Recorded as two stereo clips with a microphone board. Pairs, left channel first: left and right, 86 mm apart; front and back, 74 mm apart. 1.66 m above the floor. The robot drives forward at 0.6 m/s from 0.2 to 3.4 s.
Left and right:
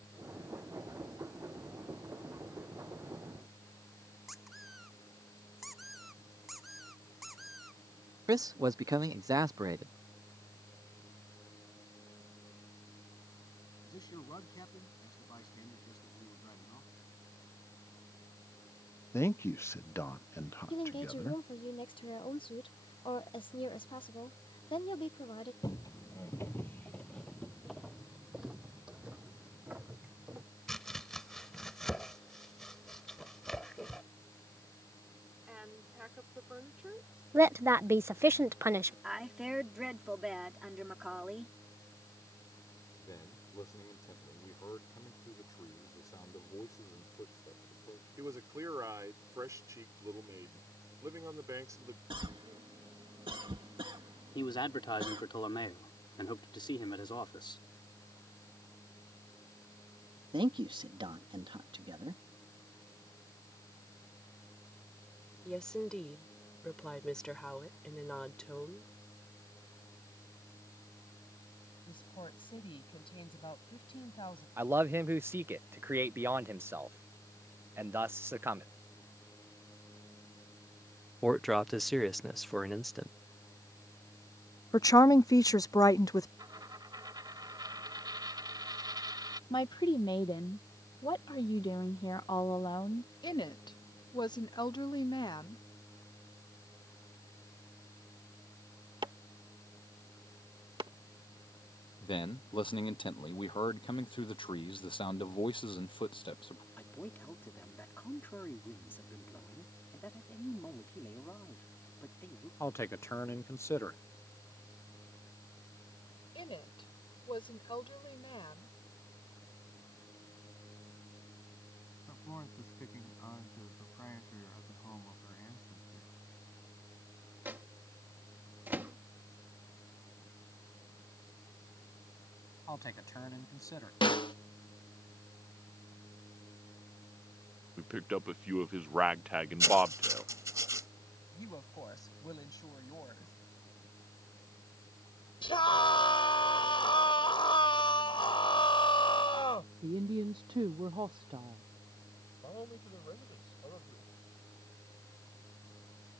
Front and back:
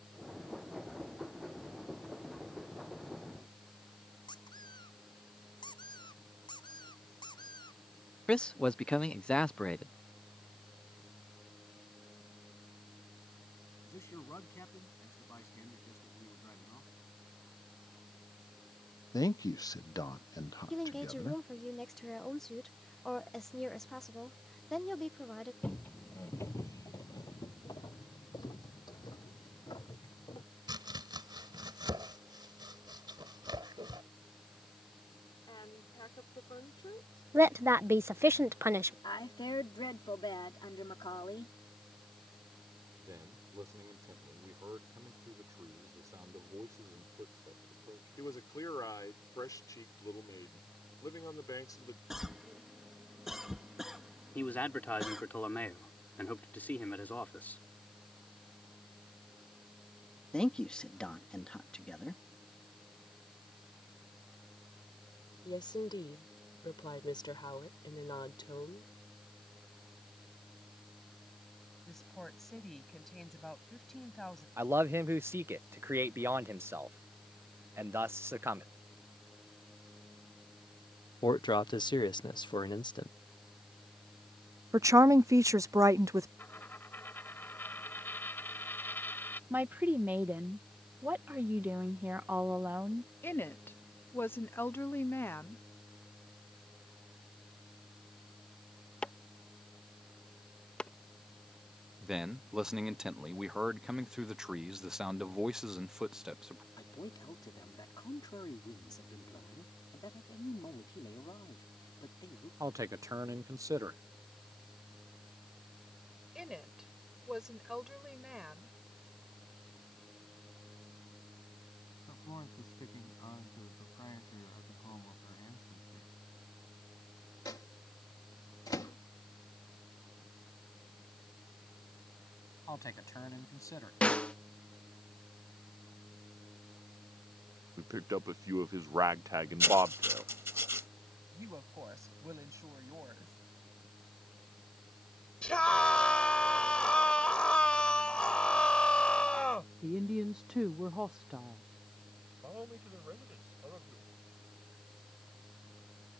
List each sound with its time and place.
4.3 s a squeak: straight ahead
8.3 s a man speaking: 75° right
13.8 s a man speaking: 50° left
19.1 s a man speaking: 30° left
20.7 s a woman speaking: 85° left
25.6 s footsteps: 65° left; by 30.4 s 25° right
30.7 s chopping: 175° left
35.5 s a woman speaking: 10° right
37.3 s a woman speaking: 140° right
39.0 s a woman speaking: 5° right
43.0 s a man speaking: 135° left
48.2 s a man speaking: 40° right
52.1 s a cough: 95° right
54.4 s a man speaking: 65° left
60.3 s a man speaking: 80° right
65.5 s a woman speaking: 10° left
71.9 s a woman speaking: 85° left
74.6 s a man speaking: 140° right
81.2 s a man speaking: straight ahead
84.7 s a woman speaking: 135° left
86.4 s a dropped coin: 60° right
89.5 s a woman speaking: 115° left
93.2 s a woman speaking: 60° left
99.0 s chopping: 75° right
102.0 s a man speaking: 95° left
106.8 s a man speaking: 25° left
112.6 s a man speaking: 145° left
116.3 s a woman speaking: 95° left
122.1 s a man speaking: 30° left
127.5 s a microwave: 25° right
132.7 s a man speaking: 40° left
134.0 s a snare drum: 70° left
137.8 s a man speaking: 165° right
139.6 s writing: 135° right
141.3 s a woman speaking: 130° left
145.4 s a scream: 75° left
149.8 s a woman speaking: 100° right
152.4 s a man speaking: 110° left